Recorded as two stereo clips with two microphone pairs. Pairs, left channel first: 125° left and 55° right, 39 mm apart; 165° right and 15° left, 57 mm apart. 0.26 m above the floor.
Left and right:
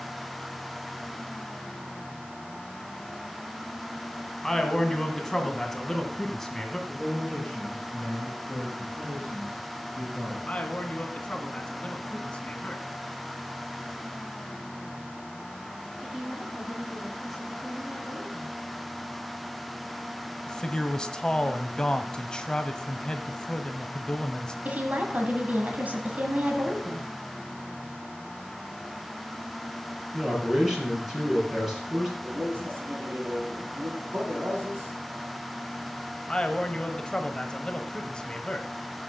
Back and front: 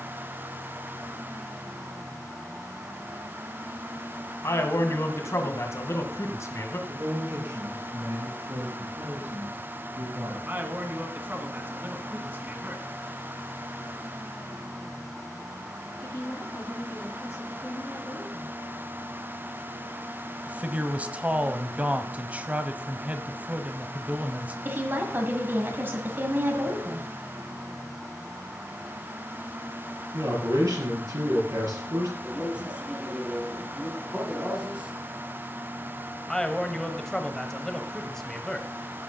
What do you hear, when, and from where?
4.4 s a man speaking: 160° right, 2 m
6.9 s a man speaking: 35° left, 3.5 m
10.5 s a man speaking: 65° left, 1.9 m
16.0 s a woman speaking: 140° right, 2.5 m
20.5 s a man speaking: 65° left, 1.1 m
24.6 s a woman speaking: 25° right, 1.7 m
30.1 s a man speaking: 20° left, 5 m
32.2 s a man speaking: 55° right, 1.8 m
36.3 s a man speaking: 125° left, 1.2 m